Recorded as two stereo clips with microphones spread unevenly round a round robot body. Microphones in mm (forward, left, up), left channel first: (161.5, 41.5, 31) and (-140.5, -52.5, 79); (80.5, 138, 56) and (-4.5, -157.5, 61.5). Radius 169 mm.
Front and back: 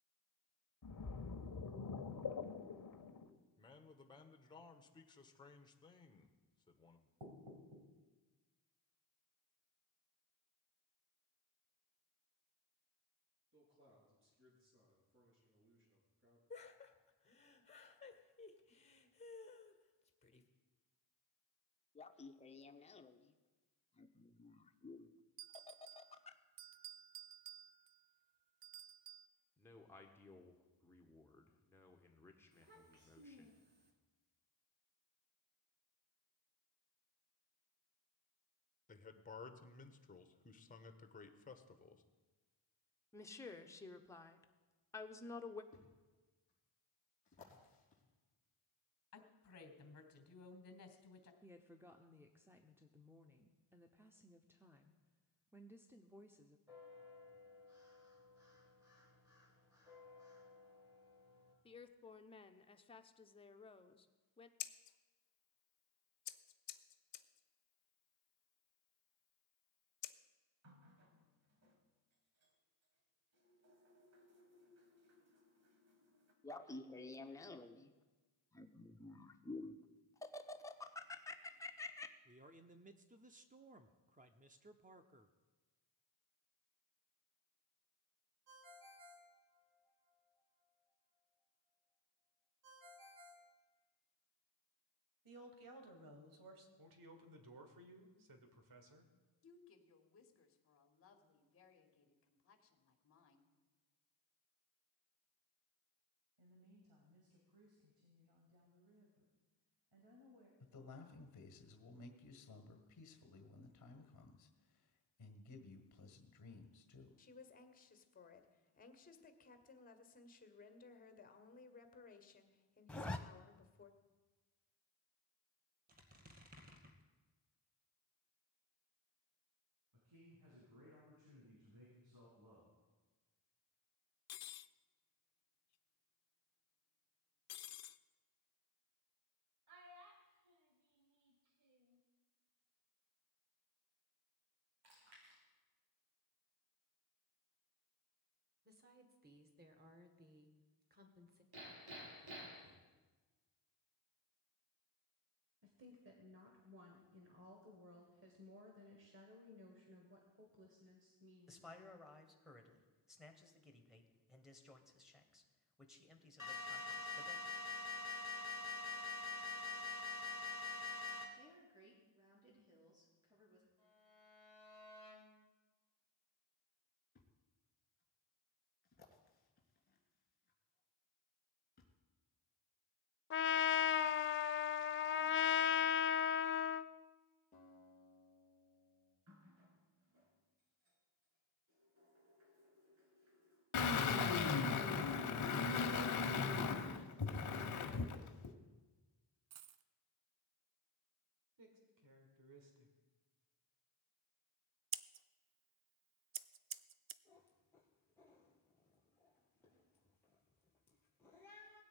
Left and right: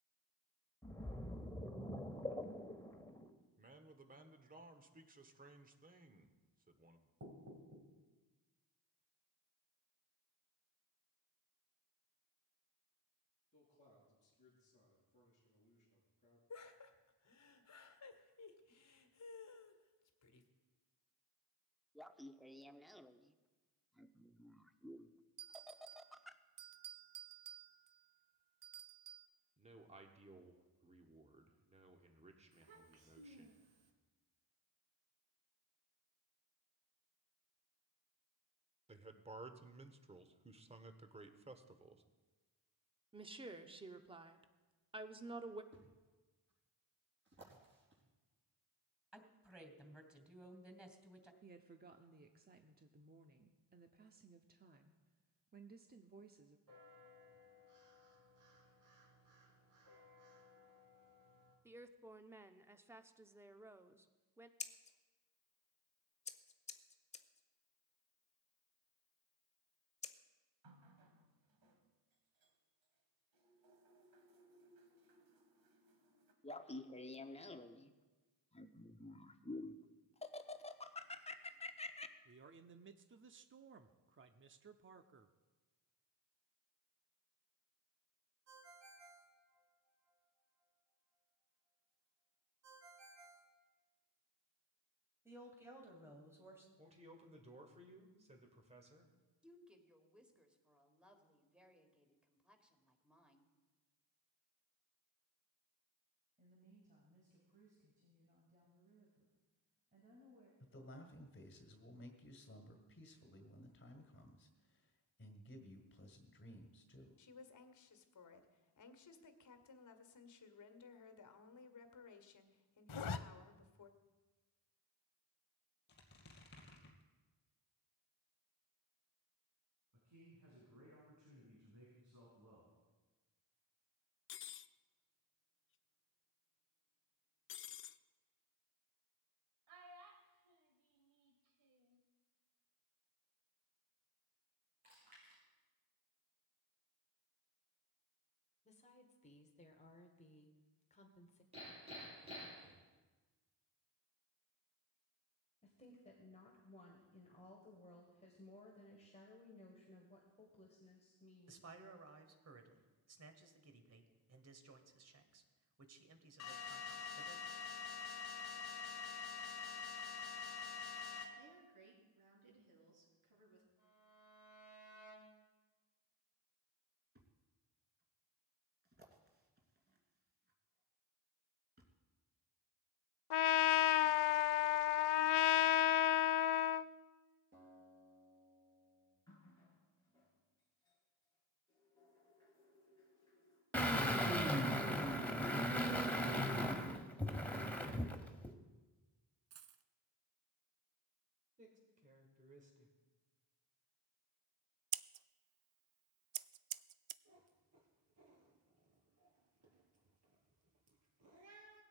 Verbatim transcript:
Man with the bandaged arm speaks a strange thing, said one. Thick clouds obscured the sun and furnished an illusion of profound... It's pretty... Yuppie for your nose. No ideal reward, no enrichment of emotion. They had bards and minstrels who sung at the great festivals. Monsieur, she replied, I was not aware... I prayed the merchant who owned the nest to which I... He had forgotten the excitement of the morning and the passing of time, when distant voices of... The earth-born men, as fast as they arose, went... Yuppie for your nose. We are in the midst of the storm, cried Mister Parker. The old guild arose, or... Won't he open the door for you? Said the professor. You'd give your whiskers for a lovely, variegated complexion like mine. In the meantime, Mister Cruz continued on down the river, and unaware... But the laughing faces will make you slumber peacefully when the time comes, and give you pleasant dreams, too. She was anxious for it, anxious that Captain Levison should render her the only reparation in his power before... A king has a great opportunity to make himself loved. Besides these, there are the compensation. I think that not one in all the world has more than a shadowy notion of what hopelessness means. The spider arrives hurriedly, snatches the giddy pate, and disjoints his shanks, which he empties of the contents. They are great rounded hills covered with... characteristic.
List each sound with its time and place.
0.8 s a splash: 5° right, 1.4 m
3.6 s a man speaking: 50° right, 1.5 m
7.2 s knocking: 155° right, 2.5 m
13.5 s a man speaking: 145° left, 7 m
16.5 s laughter: 75° left, 1.9 m
21.9 s laughter: 15° right, 0.9 m
25.4 s a bell: 135° right, 0.6 m
29.6 s a man speaking: 50° right, 1.5 m
32.5 s a child speaking: 105° right, 3.5 m
38.9 s a man speaking: 40° right, 1.3 m
43.1 s a woman speaking: 45° right, 1.2 m
45.7 s a thud: 50° right, 4.5 m
49.1 s a woman speaking: 20° right, 3 m
51.4 s a woman speaking: 70° right, 1.0 m
56.7 s a bell: 80° right, 5.5 m
61.6 s a woman speaking: 30° right, 1.0 m
64.6 s scissors: 5° left, 1.0 m
70.6 s a running tap: 120° right, 2.5 m
76.4 s laughter: 50° left, 1.0 m
82.2 s a man speaking: 100° right, 0.8 m
88.5 s a ringtone: 145° right, 3 m
95.2 s a woman speaking: 170° left, 2.5 m
96.8 s a man speaking: 175° right, 2.5 m
99.4 s a woman speaking: 20° right, 2 m
106.4 s a woman speaking: 170° right, 3 m
110.6 s a man speaking: 25° left, 1.7 m
117.2 s a woman speaking: 70° left, 1.7 m
122.9 s a zipper: 105° left, 0.7 m
125.9 s a squeak: 135° left, 2.0 m
129.9 s a man speaking: 140° right, 6 m
134.3 s cutlery clinking: 30° left, 0.6 m
139.7 s a child speaking: 125° right, 1.6 m
144.8 s chewing: 170° right, 7.5 m
148.7 s a woman speaking: 135° left, 1.9 m
151.5 s hammering: straight behind, 6 m
155.6 s a woman speaking: 145° left, 2 m
161.5 s a man speaking: 70° right, 2 m
166.4 s an alarm: 115° left, 3.5 m
171.3 s a woman speaking: 85° right, 7 m
173.8 s a violin: 175° left, 9.5 m
177.2 s a thud: 45° right, 2.5 m
183.3 s a trumpet: 75° left, 0.5 m
187.5 s a guitar: 50° right, 4.5 m
189.3 s a running tap: 155° left, 4 m
193.7 s a drill: 10° right, 1.7 m
199.5 s a dropped coin: 150° right, 0.6 m
201.6 s a man speaking: 170° right, 2.5 m
204.9 s scissors: 110° right, 0.5 m
207.2 s a cat meowing: 65° right, 3 m